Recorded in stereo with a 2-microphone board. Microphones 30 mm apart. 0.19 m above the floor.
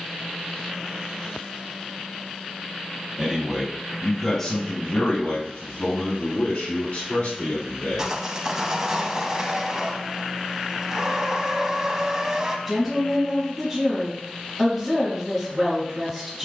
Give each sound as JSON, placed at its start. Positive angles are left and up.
{"t": 3.2, "sound": "a man speaking", "side_deg": -30, "distance_m": 1.2}
{"t": 8.0, "sound": "sawing", "side_deg": -20, "distance_m": 0.5}
{"t": 12.7, "sound": "a woman speaking", "side_deg": -5, "distance_m": 1.1}